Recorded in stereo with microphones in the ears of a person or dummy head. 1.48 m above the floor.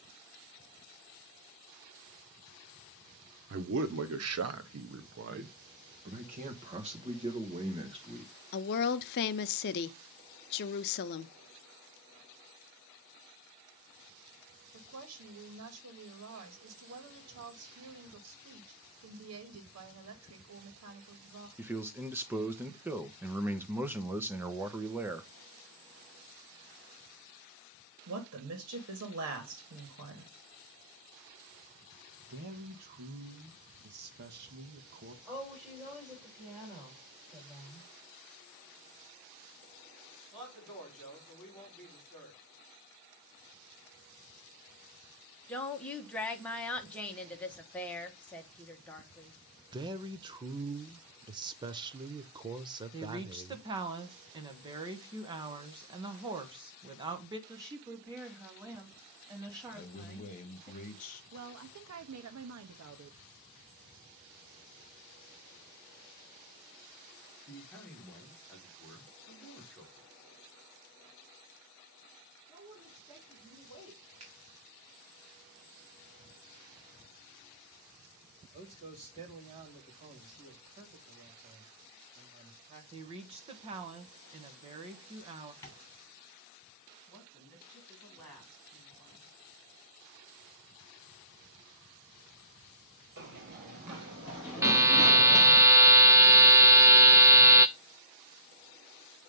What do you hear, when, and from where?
3.5 s a man speaking: 60° right (ahead or behind), 0.9 m; by 8.3 s 20° right (ahead or behind), 2.5 m
8.5 s a woman speaking: 55° left (ahead or behind), 0.6 m
14.7 s a woman speaking: 80° right, 1.8 m
21.6 s a man speaking: 10° right (ahead or behind), 0.8 m
28.1 s a woman speaking: 65° right (ahead or behind), 1.9 m
32.3 s a man speaking: 55° right (ahead or behind), 1.3 m
35.2 s a woman speaking: 5° right (ahead or behind), 5 m
40.3 s a man speaking: 5° left (ahead or behind), 6 m
45.5 s a woman speaking: 10° left (ahead or behind), 1.2 m
49.7 s a man speaking: 25° right (ahead or behind), 0.7 m
52.9 s a woman speaking: 25° right (ahead or behind), 1.2 m
57.5 s a woman speaking: 20° right (ahead or behind), 3 m
59.7 s a man speaking: 45° left (ahead or behind), 1.2 m
61.3 s a woman speaking: 70° right (ahead or behind), 0.9 m
67.5 s a man speaking: 5° left (ahead or behind), 1.9 m
72.5 s a man speaking: 15° right (ahead or behind), 4.5 m
74.2 s a finger snap: 35° right (ahead or behind), 3 m
78.5 s a man speaking: 30° right (ahead or behind), 3 m
82.9 s a woman speaking: 25° right (ahead or behind), 1.2 m
85.6 s tapping: 15° left (ahead or behind), 2.5 m
87.1 s a woman speaking: 5° left (ahead or behind), 5 m
93.2 s running footsteps: 45° right (ahead or behind), 2 m; by 95.6 s 25° left (ahead or behind), 1.8 m
94.6 s a buzzer: 10° right (ahead or behind), 0.5 m